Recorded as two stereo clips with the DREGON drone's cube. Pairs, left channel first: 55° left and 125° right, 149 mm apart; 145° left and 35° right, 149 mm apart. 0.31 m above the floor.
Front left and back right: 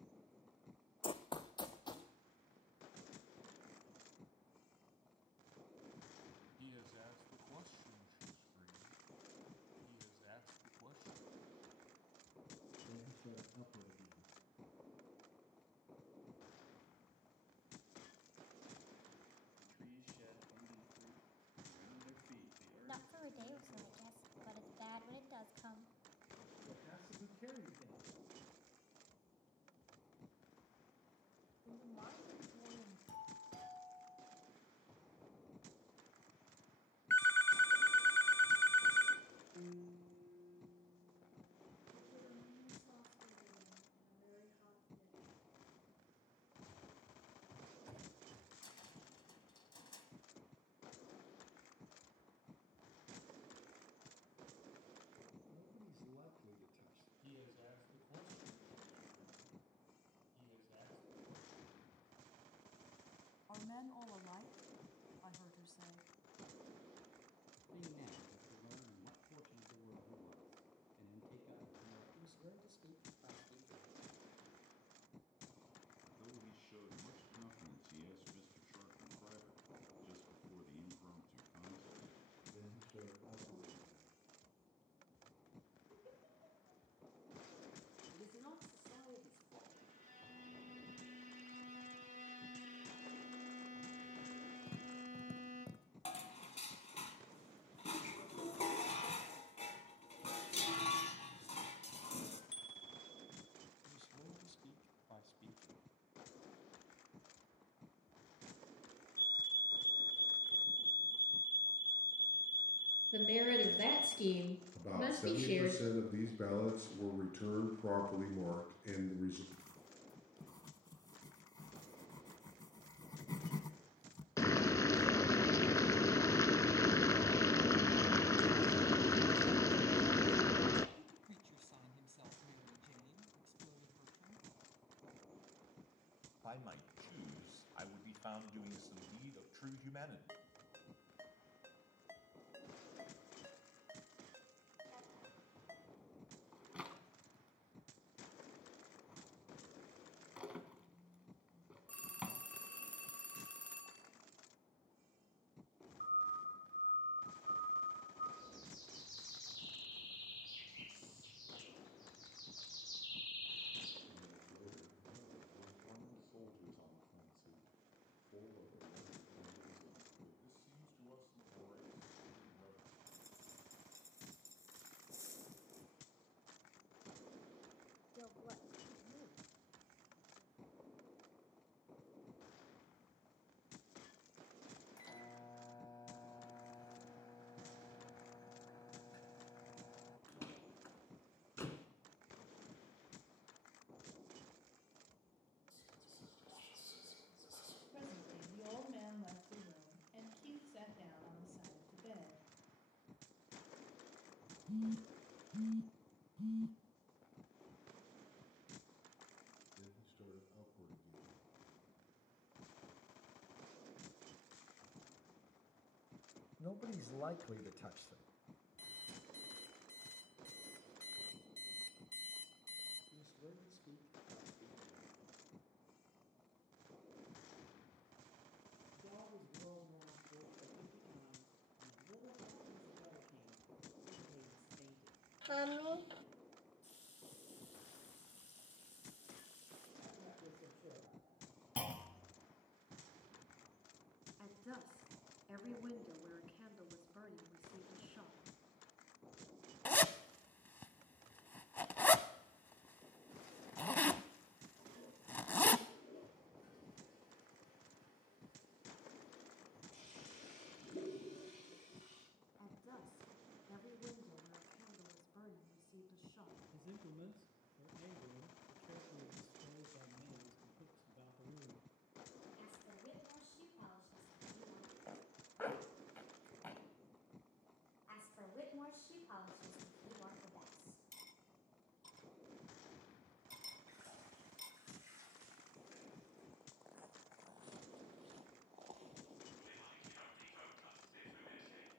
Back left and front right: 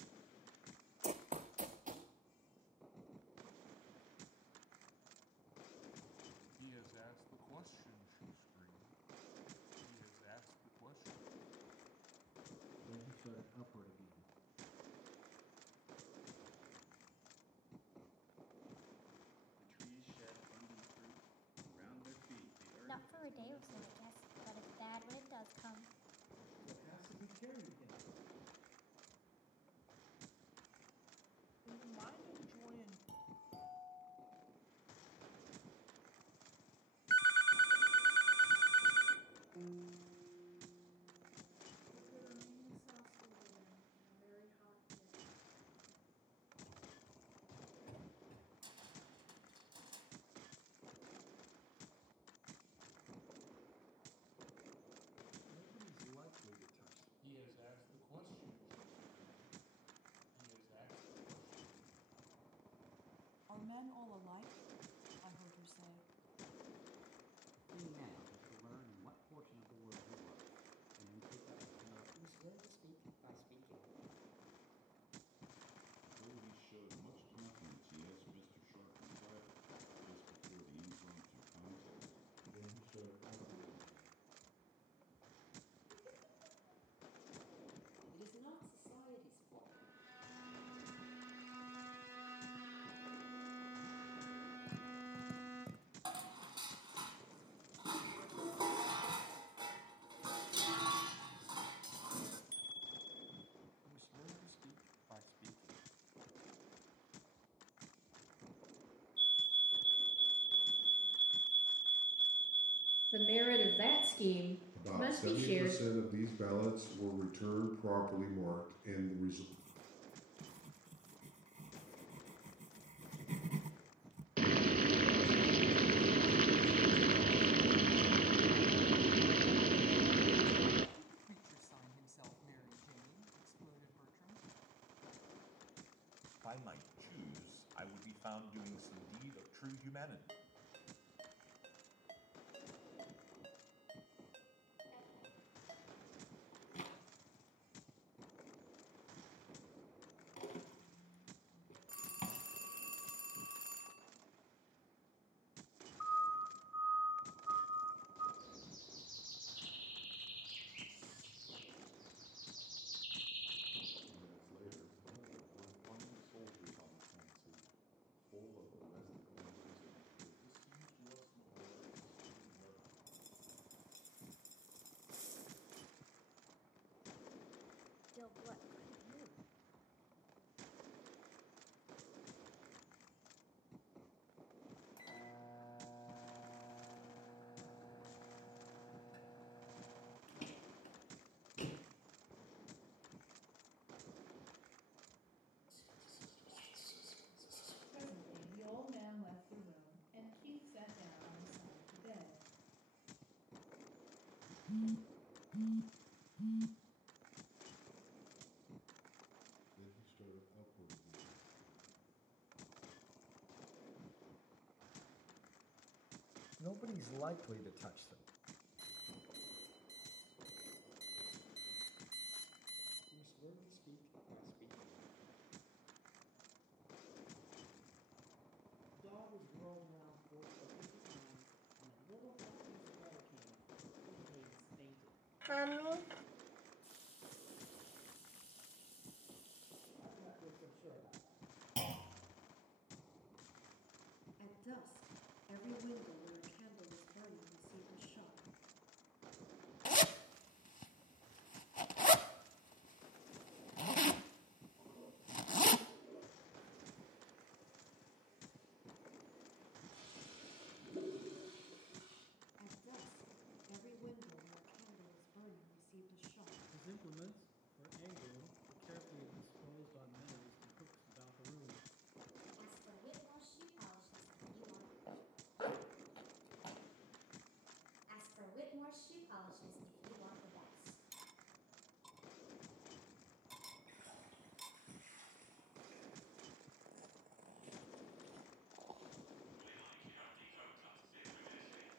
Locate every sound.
1.0 s running footsteps: 5° left, 0.9 m; by 2.1 s 5° right, 2.5 m
6.6 s a man speaking: 165° right, 1.5 m
12.9 s a man speaking: 70° left, 2 m
19.6 s a man speaking: 120° right, 3.5 m
22.9 s a woman speaking: 165° right, 1.1 m
26.6 s a man speaking: 135° left, 4.5 m
31.6 s a woman speaking: 65° left, 1.1 m
33.1 s a doorbell: straight ahead, 4 m
37.1 s a phone ringing: 115° left, 0.5 m
39.5 s a piano: 100° right, 4.5 m
41.9 s a woman speaking: 55° left, 4 m
46.6 s running footsteps: 125° left, 7.5 m
48.6 s a cupboard door: 10° left, 1.7 m
55.5 s a man speaking: 120° right, 2.5 m
57.2 s a man speaking: 90° right, 8.5 m
63.5 s a woman speaking: straight ahead, 1.5 m
67.5 s a man speaking: 40° left, 1.8 m
72.2 s a man speaking: 65° right, 4.5 m
76.1 s a man speaking: 35° right, 2 m
82.5 s a man speaking: 25° right, 6.5 m
85.9 s a giggle: 90° right, 7 m
88.1 s a woman speaking: 115° left, 9 m
89.7 s a violin: 105° right, 1.9 m
94.7 s tapping: 50° left, 0.9 m
96.0 s dishes clattering: 20° left, 1.7 m
102.5 s a bicycle bell: 40° right, 2.5 m
103.8 s a man speaking: 35° left, 1.4 m
109.2 s a fire alarm: 65° right, 3 m
113.1 s a woman speaking: 70° left, 5 m
114.8 s a man speaking: 20° right, 4.5 m
119.5 s writing: 5° right, 1.0 m
124.4 s boiling: 15° right, 0.6 m
131.0 s a woman speaking: 150° right, 2.0 m
136.4 s a man speaking: 85° right, 1.6 m
140.3 s a ringtone: 55° right, 0.9 m
144.9 s a drawer: 155° left, 1.5 m
151.9 s a phone ringing: 25° right, 3 m
156.0 s a siren: 130° right, 3.5 m; by 158.3 s 90° right, 4.5 m
158.4 s a bird: 10° right, 8 m
164.0 s a man speaking: 50° left, 7 m
170.4 s a man speaking: 125° left, 8.5 m
173.1 s a dropped coin: 165° left, 1.4 m
178.1 s a woman speaking: 55° left, 1.0 m
185.0 s a microwave: 105° left, 1.2 m
190.3 s a door slam: 125° left, 1.7 m
195.7 s whispering: 125° left, 4.5 m
197.9 s a woman speaking: 35° right, 6 m
204.7 s a phone buzzing: 170° right, 1.1 m
209.8 s a man speaking: 110° left, 3.5 m
216.6 s a man speaking: 100° left, 0.9 m
218.8 s an alarm clock: 100° right, 1.9 m
223.1 s a man speaking: 120° left, 5 m
228.9 s a woman speaking: 90° right, 4 m
235.4 s a child speaking: 100° right, 0.5 m
236.8 s a running tap: 100° left, 6 m
240.0 s a man speaking: 85° right, 6 m
241.8 s a clunk: 45° right, 1.8 m
244.4 s a woman speaking: 155° left, 4 m
249.8 s a zipper: 130° left, 0.6 m
254.8 s a toilet flushing: 55° left, 9.5 m
259.9 s a toilet flushing: 20° left, 6.5 m
262.6 s a woman speaking: 115° left, 3.5 m
266.7 s a man speaking: 135° right, 2.5 m
272.6 s a woman speaking: 20° left, 9.5 m
275.1 s a zipper: 125° left, 1.8 m
278.1 s a woman speaking: 20° right, 10 m
281.1 s cutlery clinking: 50° left, 0.7 m
283.9 s a splash: 55° right, 4 m
286.5 s footsteps: 20° right, 0.7 m; by 289.5 s 85° right, 2 m
289.6 s whispering: 10° right, 8 m